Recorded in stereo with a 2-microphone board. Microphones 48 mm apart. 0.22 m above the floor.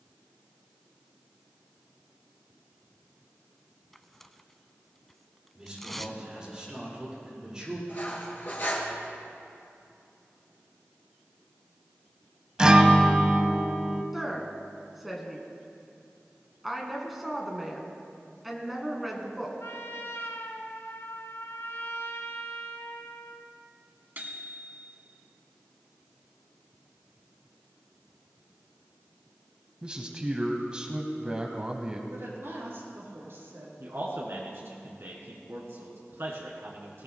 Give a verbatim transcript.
This robot has a startled and mature "Sir," said he, "I never saw the man, and never read the book." Missus Teeter slipped back on the But at last the horse said, "You also managed to convey King Ormsil's pleasure at having obtained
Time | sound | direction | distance
3.9 | tearing paper | 5° left (ahead or behind) | 0.5 m
5.5 | a man speaking | 15° right (ahead or behind) | 6 m
7.9 | cutlery clinking | 45° left (ahead or behind) | 2.5 m
12.6 | a guitar | 15° right (ahead or behind) | 0.7 m
14.1 | a woman speaking | centre (ahead or behind) | 1.9 m
19.6 | a trumpet | 65° left (ahead or behind) | 1.1 m
24.2 | a microwave | 40° right (ahead or behind) | 1.4 m
29.8 | a man speaking | 20° right (ahead or behind) | 1.0 m
32.1 | a woman speaking | 60° right (ahead or behind) | 4 m
33.8 | a man speaking | 60° right (ahead or behind) | 2.0 m